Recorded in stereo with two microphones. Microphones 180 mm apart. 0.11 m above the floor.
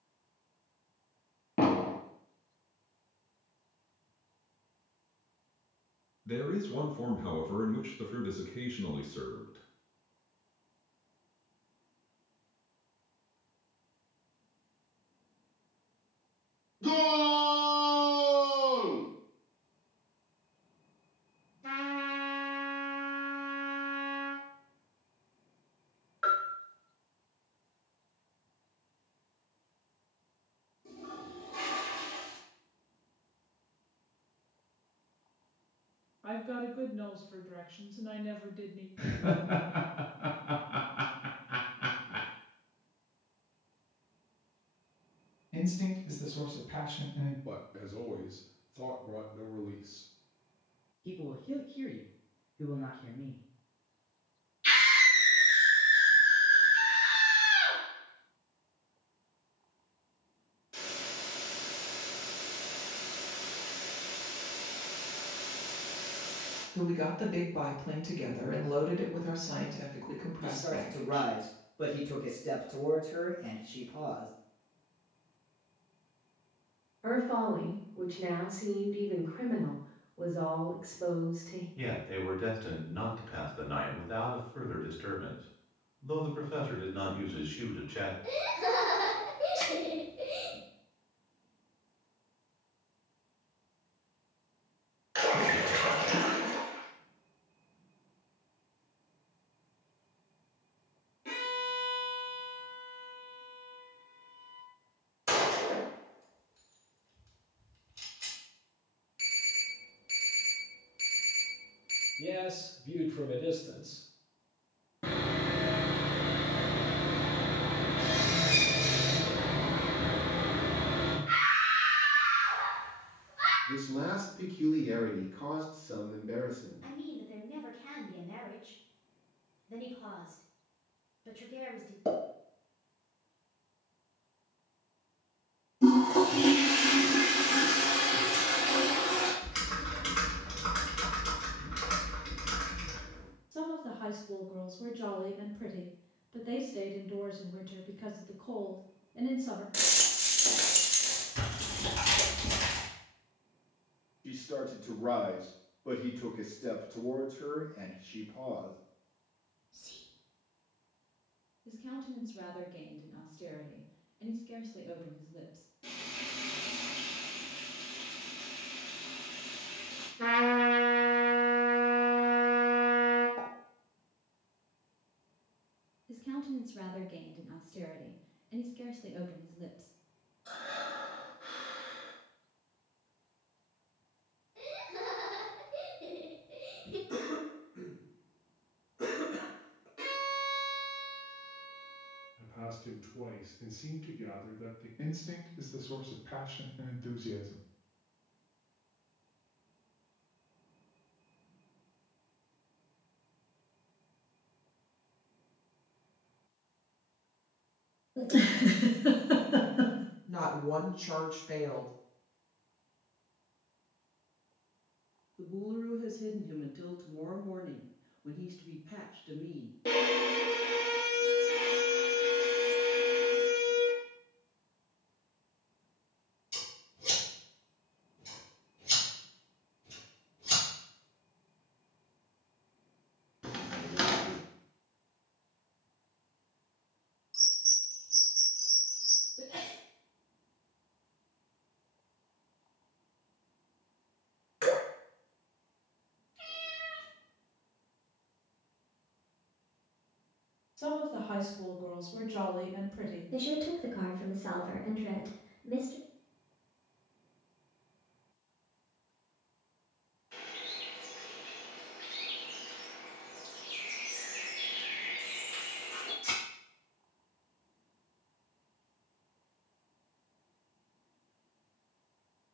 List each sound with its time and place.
1.6 s an explosion: 70° left (ahead or behind), 0.5 m
6.2 s a man speaking: 5° left (ahead or behind), 1.1 m
16.8 s a shout: 15° left (ahead or behind), 1.9 m
21.6 s a trumpet: 45° left (ahead or behind), 1.1 m
26.2 s a bell: centre (ahead or behind), 1.0 m
30.9 s a toilet flushing: 60° left (ahead or behind), 0.9 m
36.2 s a woman speaking: 5° right (ahead or behind), 1.1 m
39.0 s laughter: 10° left (ahead or behind), 1.1 m
45.5 s a man speaking: 35° left (ahead or behind), 1.7 m
47.5 s a man speaking: 20° right (ahead or behind), 1.5 m
51.0 s a man speaking: 25° left (ahead or behind), 1.3 m
54.6 s a scream: 10° right (ahead or behind), 1.9 m
60.7 s a hiss: 25° left (ahead or behind), 1.4 m
66.7 s a woman speaking: 35° left (ahead or behind), 1.6 m
70.4 s a man speaking: 25° left (ahead or behind), 1.3 m
77.0 s a woman speaking: 15° left (ahead or behind), 2.0 m
81.8 s a man speaking: 5° right (ahead or behind), 1.4 m
88.2 s laughter: 15° right (ahead or behind), 1.2 m
89.5 s a thud: centre (ahead or behind), 0.8 m
95.2 s a splash: 20° right (ahead or behind), 1.4 m
101.2 s a violin: 65° left (ahead or behind), 0.7 m
105.3 s a gunshot: 15° right (ahead or behind), 1.0 m
109.2 s an alarm: 35° left (ahead or behind), 1.1 m
112.2 s a man speaking: centre (ahead or behind), 2.0 m
115.0 s sawing: 15° left (ahead or behind), 0.8 m
121.3 s a scream: 15° left (ahead or behind), 2.0 m
123.7 s a man speaking: 15° right (ahead or behind), 1.9 m
126.8 s a woman speaking: 35° left (ahead or behind), 1.7 m
132.1 s a pop: 20° right (ahead or behind), 1.3 m
135.8 s a toilet flushing: 40° left (ahead or behind), 1.2 m
139.4 s typing on a keyboard: 5° right (ahead or behind), 1.4 m
143.5 s a woman speaking: 25° right (ahead or behind), 1.1 m
149.7 s a rattle: 10° right (ahead or behind), 0.7 m
151.3 s tearing paper: 15° right (ahead or behind), 1.7 m
154.2 s a man speaking: 15° left (ahead or behind), 1.6 m
159.7 s whispering: centre (ahead or behind), 1.7 m
161.7 s a woman speaking: 25° left (ahead or behind), 1.5 m
165.8 s frying: 30° left (ahead or behind), 1.0 m
170.2 s a trumpet: centre (ahead or behind), 1.7 m
173.4 s a pop: 30° left (ahead or behind), 0.8 m
176.1 s a woman speaking: 5° right (ahead or behind), 1.1 m
180.4 s breathing: 5° left (ahead or behind), 0.7 m
184.6 s laughter: 5° left (ahead or behind), 1.9 m
187.1 s a cough: 25° left (ahead or behind), 1.4 m
190.0 s a violin: 25° right (ahead or behind), 0.8 m
192.4 s a man speaking: 25° left (ahead or behind), 1.4 m
195.0 s a man speaking: 20° left (ahead or behind), 1.1 m
208.2 s a giggle: 15° left (ahead or behind), 0.7 m
210.3 s a woman speaking: 5° left (ahead or behind), 1.2 m
215.4 s a woman speaking: 20° left (ahead or behind), 1.1 m
219.8 s a violin: 65° left (ahead or behind), 0.7 m
226.5 s scissors: 30° left (ahead or behind), 1.9 m
233.4 s a crack: 5° right (ahead or behind), 0.5 m
237.3 s a bird: 55° left (ahead or behind), 0.5 m
239.4 s a sneeze: 25° right (ahead or behind), 1.2 m
244.6 s dripping: 35° left (ahead or behind), 1.8 m
246.3 s a cat meowing: 5° left (ahead or behind), 1.8 m
250.8 s a woman speaking: 20° left (ahead or behind), 1.9 m
253.3 s a woman speaking: 20° left (ahead or behind), 1.7 m
260.3 s a bird: 20° left (ahead or behind), 1.5 m
266.2 s a thud: 35° left (ahead or behind), 1.6 m